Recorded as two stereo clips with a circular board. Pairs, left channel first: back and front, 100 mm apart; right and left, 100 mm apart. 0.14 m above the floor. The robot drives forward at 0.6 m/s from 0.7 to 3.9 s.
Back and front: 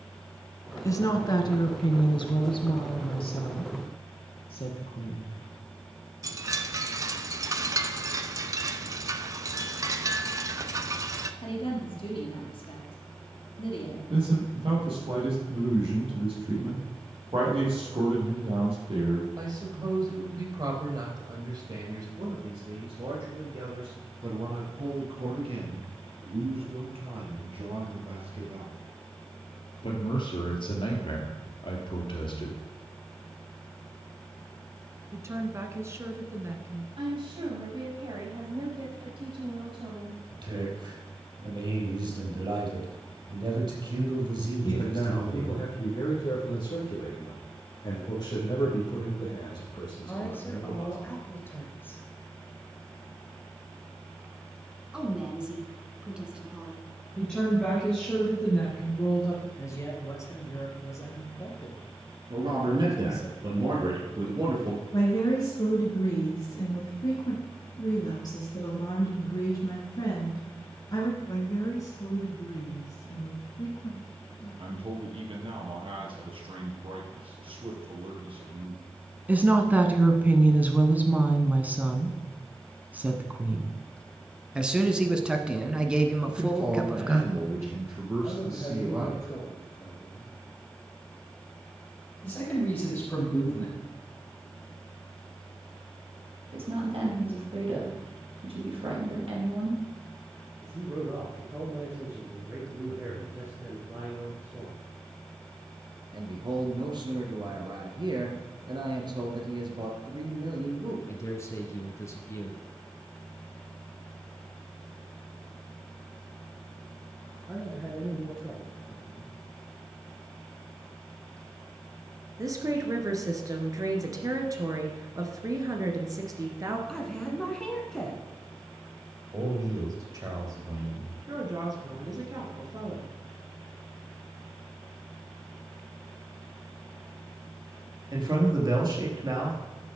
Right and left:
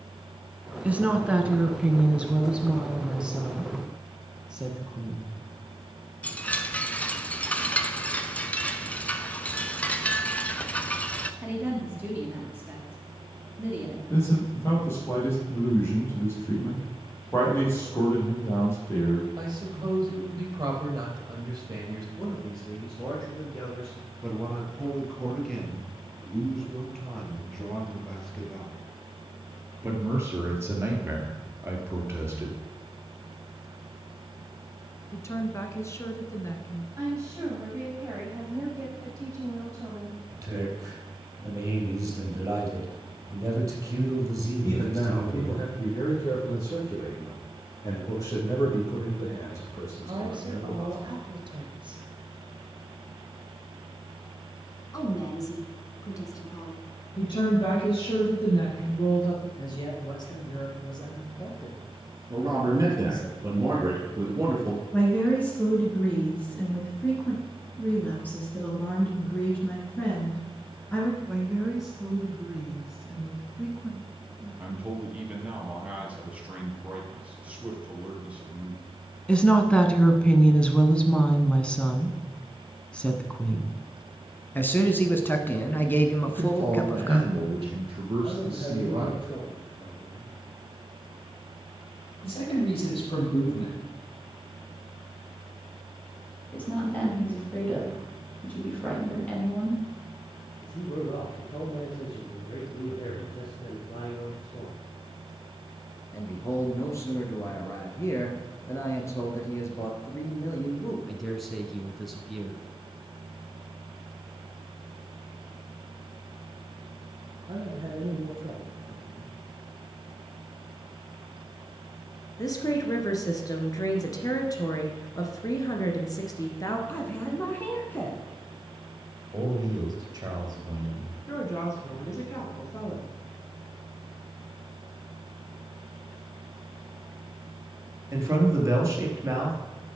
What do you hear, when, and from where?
0.8 s a woman speaking: 160° left, 1.2 m; by 5.3 s 175° left, 2.5 m
6.2 s a chime: 25° right, 0.6 m
11.4 s a woman speaking: 165° left, 3 m
14.1 s a man speaking: 25° right, 4.5 m
19.4 s a man speaking: 40° left, 3.5 m
22.2 s a man speaking: 10° right, 5.5 m
24.2 s a man speaking: 5° right, 3.5 m
29.8 s a man speaking: 155° left, 3 m
35.1 s a woman speaking: 45° right, 1.3 m
37.0 s a woman speaking: 30° left, 5.5 m
40.3 s a man speaking: 35° left, 4.5 m
44.6 s a man speaking: 140° right, 3.5 m
50.0 s a woman speaking: 115° left, 2.5 m
54.9 s a woman speaking: 75° right, 2.0 m
57.2 s a woman speaking: 100° right, 2.5 m
59.6 s a man speaking: 125° right, 3 m
62.3 s a man speaking: 40° left, 5 m
64.9 s a woman speaking: 155° right, 2 m
71.3 s a woman speaking: 175° left, 1.5 m
74.6 s a man speaking: 15° left, 3 m
79.3 s a woman speaking: 35° right, 1.2 m
84.5 s a man speaking: 65° right, 1.1 m
86.3 s a man speaking: 55° left, 1.9 m
88.2 s a man speaking: 130° right, 4 m
92.2 s a man speaking: 110° right, 6 m
96.5 s a woman speaking: 15° right, 4 m
100.6 s a man speaking: 60° right, 2 m
106.1 s a man speaking: 35° right, 2.5 m
111.1 s a man speaking: 175° right, 1.1 m
117.5 s a man speaking: 85° left, 1.6 m
122.4 s a woman speaking: 45° right, 1.8 m
126.9 s a woman speaking: 105° right, 1.6 m
129.3 s a man speaking: 45° left, 3.5 m
131.3 s a woman speaking: 40° right, 1.9 m
138.1 s a man speaking: 40° left, 3 m